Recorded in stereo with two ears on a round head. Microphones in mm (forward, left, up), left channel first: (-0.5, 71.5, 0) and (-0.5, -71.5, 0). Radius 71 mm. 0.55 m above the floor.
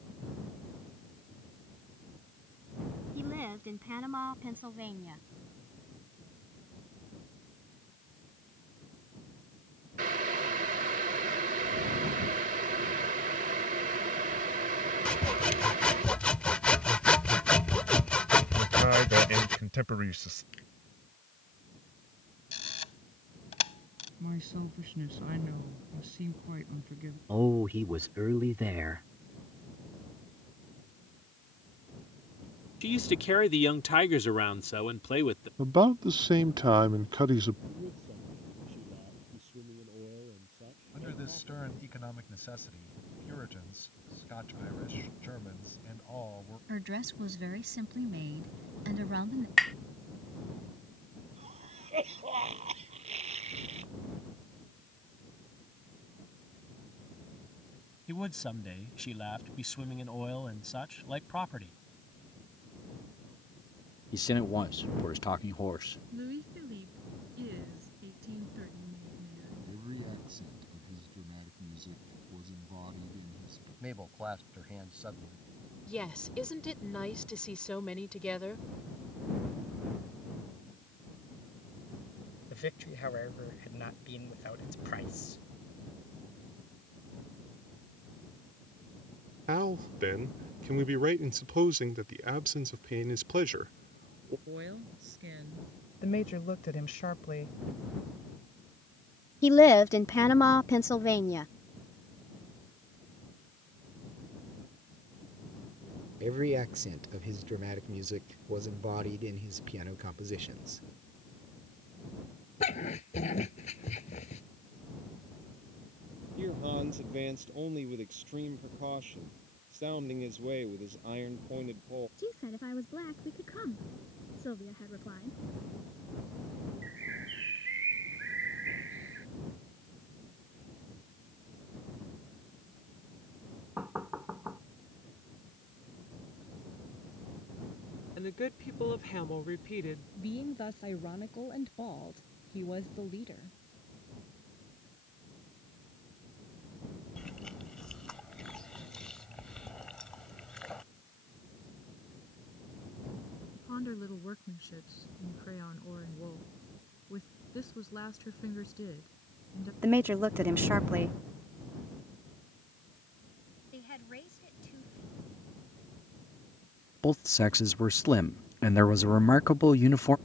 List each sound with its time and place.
3.1 s a woman speaking: 15° right (ahead or behind); by 5.2 s 10° right (ahead or behind)
10.0 s boiling: 50° right (ahead or behind)
15.1 s sawing: 5° left (ahead or behind)
18.6 s a man speaking: 65° right (ahead or behind)
20.5 s a finger snap: 55° left (ahead or behind)
22.5 s a camera shutter: 40° left (ahead or behind)
24.2 s a woman speaking: 60° right (ahead or behind)
27.3 s a man speaking: 15° right (ahead or behind)
32.8 s a man speaking: 40° left (ahead or behind)
35.6 s a man speaking: 25° right (ahead or behind)
37.7 s a man speaking: 45° right (ahead or behind)
40.9 s a man speaking: 10° left (ahead or behind)
46.7 s a woman speaking: 75° right (ahead or behind)
49.6 s tapping: centre (ahead or behind)
51.4 s a cough: 40° right (ahead or behind)
58.1 s a man speaking: 5° left (ahead or behind)
64.1 s a man speaking: 25° left (ahead or behind)
66.1 s a woman speaking: 70° right (ahead or behind)
69.7 s a man speaking: 30° right (ahead or behind)
73.8 s a man speaking: 5° right (ahead or behind)
75.9 s a woman speaking: 5° left (ahead or behind)
82.5 s a man speaking: 70° left (ahead or behind)
89.5 s a man speaking: 55° right (ahead or behind)
94.5 s a woman speaking: 85° right
96.0 s a woman speaking: 50° left (ahead or behind)
99.4 s a woman speaking: 20° left (ahead or behind)
106.2 s a man speaking: 45° right (ahead or behind)
112.6 s a dog barking: 45° left (ahead or behind)
116.4 s a man speaking: 50° right (ahead or behind)
122.2 s a woman speaking: 20° left (ahead or behind)
126.8 s a bird: 90° right
133.8 s knocking: 10° right (ahead or behind)
138.2 s a woman speaking: 50° left (ahead or behind)
140.2 s a woman speaking: 30° left (ahead or behind)
147.2 s chewing: 5° left (ahead or behind)
153.6 s a woman speaking: 20° left (ahead or behind)
159.8 s a woman speaking: 15° right (ahead or behind)
163.7 s a woman speaking: 65° left (ahead or behind)
167.0 s a man speaking: 20° left (ahead or behind)